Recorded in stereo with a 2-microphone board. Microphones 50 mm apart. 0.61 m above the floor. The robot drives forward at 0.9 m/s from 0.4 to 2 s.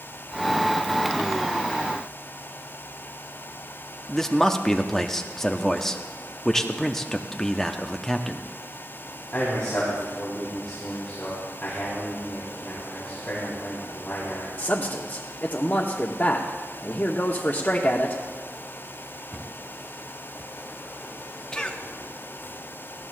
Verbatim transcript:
"This must be the place," said a voice, which the prince took to be that of the captain. "I have been suffered before leaving the steamer, so I have only been able to campfire, spare my flame to light out." "Substance. It's a monster bat, and here goes for a strike at it."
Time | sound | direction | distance
4.1 | a man speaking | 5° left (ahead or behind) | 0.8 m
9.3 | a man speaking | 15° left (ahead or behind) | 4 m
14.6 | a man speaking | 40° left (ahead or behind) | 0.9 m
19.3 | a cupboard door | 20° right (ahead or behind) | 1.8 m
21.5 | a cough | 15° left (ahead or behind) | 0.7 m